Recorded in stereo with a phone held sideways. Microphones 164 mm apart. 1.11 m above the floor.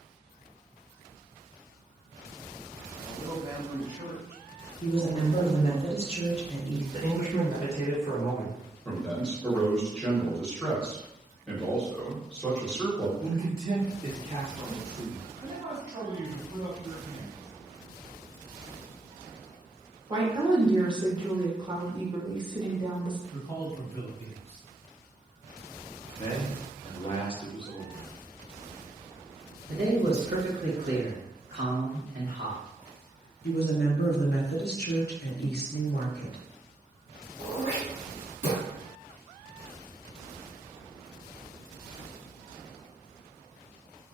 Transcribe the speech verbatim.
He was a member of the Methodist Church at East. The Englishman meditated for a moment. From thence arose general distress, and also such a surplus. When contempt is cast on the sea. I never trouble you to put up your hand. Why, Ellen, dear, said Julia Cloud eagerly, sitting down beside her. Recalled from Philippines. Then, at last, it was over. The day was perfectly clear, calm, and hot. He was a member of the Methodist Church at East Newmarket.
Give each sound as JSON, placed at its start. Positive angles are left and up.
{"t": 3.0, "sound": "a man speaking", "side_deg": -25, "distance_m": 1.3}
{"t": 4.8, "sound": "a woman speaking", "side_deg": 35, "distance_m": 0.6}
{"t": 6.9, "sound": "a man speaking", "side_deg": -50, "distance_m": 1.3}
{"t": 8.8, "sound": "a man speaking", "side_deg": 5, "distance_m": 1.1}
{"t": 13.2, "sound": "a man speaking", "side_deg": -55, "distance_m": 1.0}
{"t": 15.4, "sound": "a man speaking", "side_deg": -40, "distance_m": 1.3}
{"t": 20.1, "sound": "a woman speaking", "side_deg": -25, "distance_m": 0.7}
{"t": 23.3, "sound": "a man speaking", "side_deg": 20, "distance_m": 1.4}
{"t": 26.2, "sound": "a man speaking", "side_deg": 30, "distance_m": 0.7}
{"t": 29.7, "sound": "a man speaking", "side_deg": -75, "distance_m": 1.0}
{"t": 33.4, "sound": "a woman speaking", "side_deg": 85, "distance_m": 0.6}
{"t": 37.4, "sound": "throat clearing", "side_deg": -50, "distance_m": 1.5}